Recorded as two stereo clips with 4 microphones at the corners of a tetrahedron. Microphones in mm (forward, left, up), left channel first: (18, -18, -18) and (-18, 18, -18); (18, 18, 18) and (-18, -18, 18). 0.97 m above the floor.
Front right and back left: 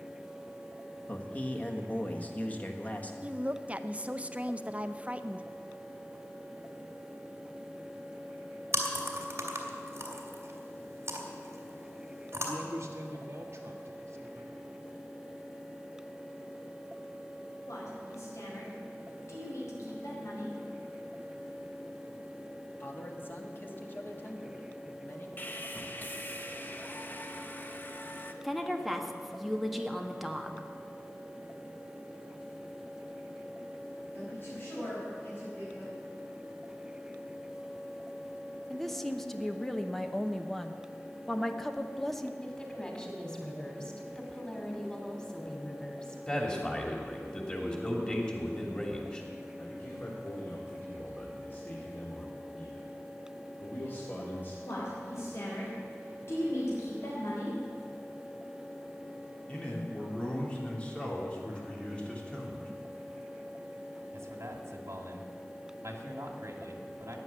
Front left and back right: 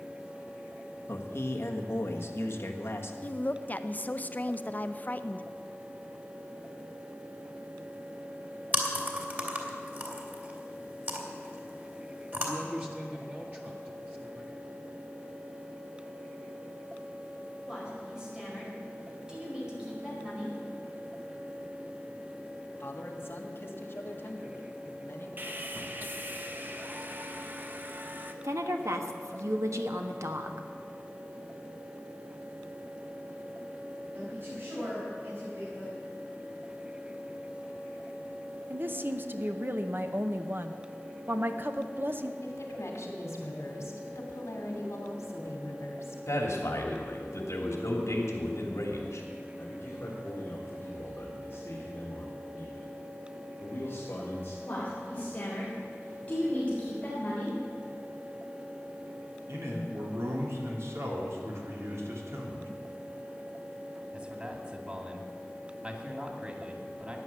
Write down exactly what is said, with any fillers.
Both he and the boys used their glasses. He looked at me so strange that I am frightened. You understand it now, Trot? What? He stammered. Do you mean to keep that money? Father and son kissed each other tenderly, with many... Senator Vest's eulogy on the dog. Sure, answered Bigfoot. And this seems to be really my only one. While my cup of blessing... If the correction is reversed, the polarity will also be reversed. Satisfied, anyway, that there was no danger within range. I can keep my holding out for the all, but mistaking them on even. The wheel spawns. What? He stammered. Do you need to keep that money? In it were rooms and cells which were used as tombs. As for that, said Balin, I fear not greatly, but I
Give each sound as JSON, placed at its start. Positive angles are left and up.
{"t": 1.1, "sound": "a man speaking", "azimuth_deg": 15, "distance_m": 1.5}
{"t": 3.2, "sound": "a woman speaking", "azimuth_deg": 85, "distance_m": 0.6}
{"t": 8.7, "sound": "chewing", "azimuth_deg": 170, "distance_m": 2.0}
{"t": 12.4, "sound": "a man speaking", "azimuth_deg": 170, "distance_m": 1.4}
{"t": 17.7, "sound": "a woman speaking", "azimuth_deg": -60, "distance_m": 5.0}
{"t": 22.8, "sound": "a man speaking", "azimuth_deg": 5, "distance_m": 1.7}
{"t": 25.4, "sound": "sawing", "azimuth_deg": -90, "distance_m": 1.0}
{"t": 28.4, "sound": "a woman speaking", "azimuth_deg": -135, "distance_m": 1.2}
{"t": 34.1, "sound": "a woman speaking", "azimuth_deg": -95, "distance_m": 5.5}
{"t": 38.7, "sound": "a woman speaking", "azimuth_deg": -125, "distance_m": 0.9}
{"t": 42.4, "sound": "a woman speaking", "azimuth_deg": 25, "distance_m": 3.0}
{"t": 46.3, "sound": "a man speaking", "azimuth_deg": 25, "distance_m": 2.5}
{"t": 49.6, "sound": "a man speaking", "azimuth_deg": 0, "distance_m": 2.0}
{"t": 54.6, "sound": "a woman speaking", "azimuth_deg": -15, "distance_m": 3.5}
{"t": 59.5, "sound": "a man speaking", "azimuth_deg": -110, "distance_m": 3.0}
{"t": 64.1, "sound": "a man speaking", "azimuth_deg": 160, "distance_m": 2.0}